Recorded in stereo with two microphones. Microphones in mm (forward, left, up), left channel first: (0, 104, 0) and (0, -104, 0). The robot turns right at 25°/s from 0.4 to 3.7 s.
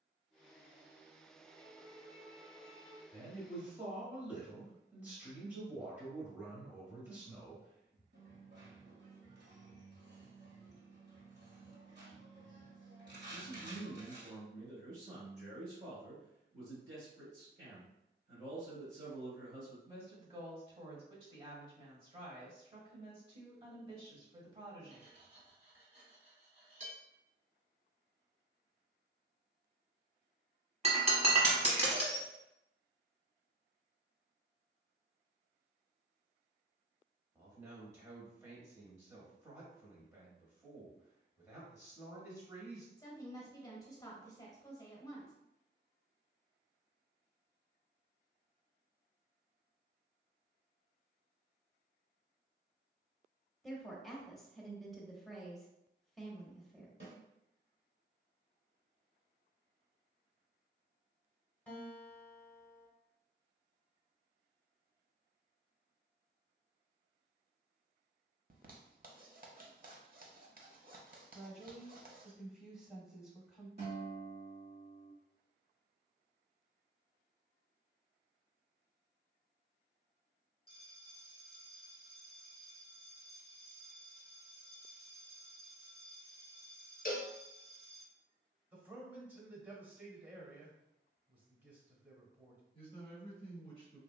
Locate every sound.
1.4 s a violin: 125° right, 2.0 m; by 3.0 s 85° right, 2.0 m
3.1 s a man speaking: 15° right (ahead or behind), 1.5 m; by 8.0 s 10° right (ahead or behind), 1.5 m
8.1 s a dropped coin: 60° right (ahead or behind), 1.5 m
13.3 s a man speaking: 40° right (ahead or behind), 1.1 m
19.9 s a woman speaking: 25° right (ahead or behind), 1.2 m
24.9 s cutlery clinking: 40° right (ahead or behind), 1.6 m
30.8 s breaking glass: 35° right (ahead or behind), 0.8 m
37.4 s a man speaking: 15° right (ahead or behind), 1.0 m
43.0 s a woman speaking: 20° left (ahead or behind), 1.0 m
53.6 s a woman speaking: centre (ahead or behind), 0.9 m
57.0 s a snare drum: 70° right (ahead or behind), 1.6 m
61.7 s a guitar: 5° left (ahead or behind), 1.4 m
68.5 s a zipper: 45° right (ahead or behind), 0.6 m
71.3 s a woman speaking: 5° right (ahead or behind), 0.9 m
73.8 s a guitar: 55° right (ahead or behind), 1.3 m
80.7 s a bell: 25° left (ahead or behind), 0.8 m
87.0 s a cowbell: 45° left (ahead or behind), 0.6 m
88.7 s a man speaking: 10° right (ahead or behind), 0.9 m
92.7 s a man speaking: 30° left (ahead or behind), 1.2 m